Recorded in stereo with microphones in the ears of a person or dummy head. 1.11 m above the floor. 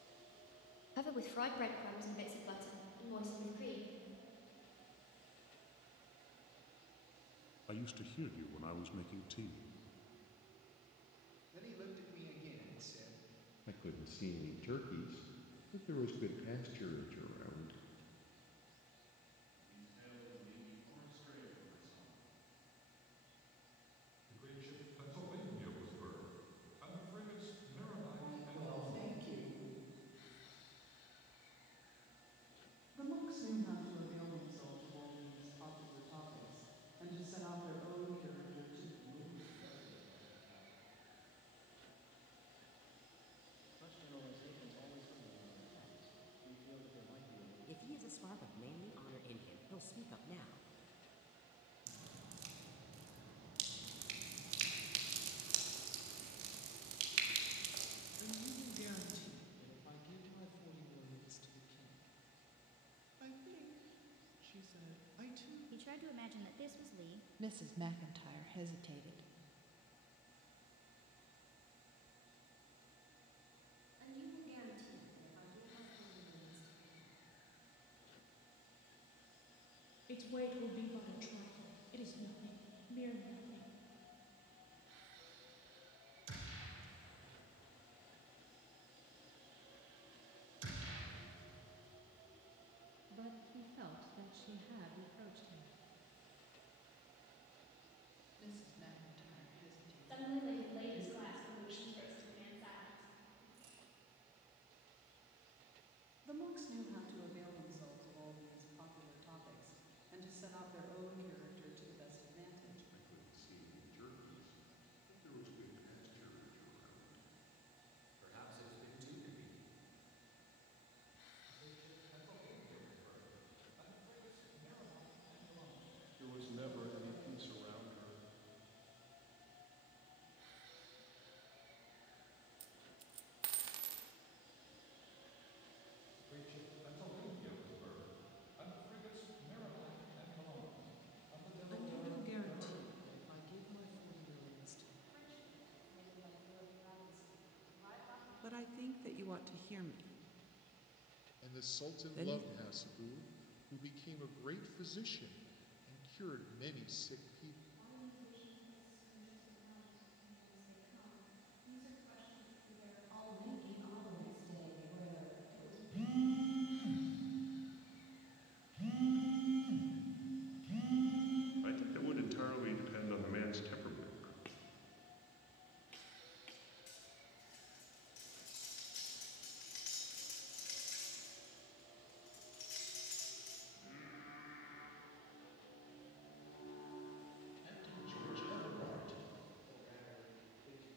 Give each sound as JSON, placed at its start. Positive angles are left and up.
{"t": 1.0, "sound": "a woman speaking", "side_deg": 55, "distance_m": 0.6}
{"t": 7.7, "sound": "a man speaking", "side_deg": 30, "distance_m": 0.6}
{"t": 11.5, "sound": "a man speaking", "side_deg": -20, "distance_m": 2.5}
{"t": 13.7, "sound": "a man speaking", "side_deg": 45, "distance_m": 0.7}
{"t": 19.6, "sound": "a man speaking", "side_deg": -75, "distance_m": 6.0}
{"t": 24.3, "sound": "a man speaking", "side_deg": -5, "distance_m": 5.0}
{"t": 28.1, "sound": "a woman speaking", "side_deg": -45, "distance_m": 3.5}
{"t": 33.0, "sound": "a woman speaking", "side_deg": -10, "distance_m": 2.5}
{"t": 39.0, "sound": "a man speaking", "side_deg": -40, "distance_m": 2.0}
{"t": 43.8, "sound": "a man speaking", "side_deg": 25, "distance_m": 1.4}
{"t": 47.7, "sound": "a woman speaking", "side_deg": 10, "distance_m": 0.9}
{"t": 51.9, "sound": "dripping", "side_deg": -85, "distance_m": 1.6}
{"t": 58.2, "sound": "a woman speaking", "side_deg": 45, "distance_m": 1.3}
{"t": 63.2, "sound": "a woman speaking", "side_deg": -50, "distance_m": 1.4}
{"t": 65.7, "sound": "a woman speaking", "side_deg": -55, "distance_m": 0.5}
{"t": 67.4, "sound": "a woman speaking", "side_deg": -20, "distance_m": 0.6}
{"t": 74.0, "sound": "a woman speaking", "side_deg": -80, "distance_m": 3.5}
{"t": 80.1, "sound": "a woman speaking", "side_deg": 45, "distance_m": 1.4}
{"t": 86.3, "sound": "a gunshot", "side_deg": -80, "distance_m": 6.0}
{"t": 93.1, "sound": "a woman speaking", "side_deg": -50, "distance_m": 0.8}
{"t": 98.4, "sound": "a woman speaking", "side_deg": -5, "distance_m": 3.5}
{"t": 100.1, "sound": "a woman speaking", "side_deg": 0, "distance_m": 5.5}
{"t": 103.5, "sound": "a crack", "side_deg": -75, "distance_m": 5.5}
{"t": 106.2, "sound": "a woman speaking", "side_deg": -15, "distance_m": 2.5}
{"t": 112.9, "sound": "a man speaking", "side_deg": 85, "distance_m": 2.5}
{"t": 118.2, "sound": "a man speaking", "side_deg": -80, "distance_m": 3.0}
{"t": 121.5, "sound": "a man speaking", "side_deg": -40, "distance_m": 4.5}
{"t": 126.2, "sound": "a man speaking", "side_deg": -25, "distance_m": 1.5}
{"t": 132.6, "sound": "a dropped coin", "side_deg": -35, "distance_m": 0.6}
{"t": 136.2, "sound": "a man speaking", "side_deg": 10, "distance_m": 5.5}
{"t": 141.7, "sound": "a woman speaking", "side_deg": 75, "distance_m": 1.2}
{"t": 145.0, "sound": "a woman speaking", "side_deg": -30, "distance_m": 5.5}
{"t": 148.4, "sound": "a woman speaking", "side_deg": -15, "distance_m": 0.6}
{"t": 151.4, "sound": "a man speaking", "side_deg": 25, "distance_m": 0.7}
{"t": 157.7, "sound": "a woman speaking", "side_deg": -60, "distance_m": 2.5}
{"t": 163.1, "sound": "a woman speaking", "side_deg": -65, "distance_m": 6.0}
{"t": 165.9, "sound": "a phone buzzing", "side_deg": 0, "distance_m": 2.0}
{"t": 171.6, "sound": "a man speaking", "side_deg": 80, "distance_m": 1.3}
{"t": 174.4, "sound": "chopping", "side_deg": 5, "distance_m": 0.8}
{"t": 176.9, "sound": "cutlery clinking", "side_deg": 60, "distance_m": 2.5}
{"t": 183.7, "sound": "singing", "side_deg": 55, "distance_m": 1.4}
{"t": 187.6, "sound": "a man speaking", "side_deg": 35, "distance_m": 6.0}
{"t": 189.7, "sound": "a man speaking", "side_deg": 20, "distance_m": 3.5}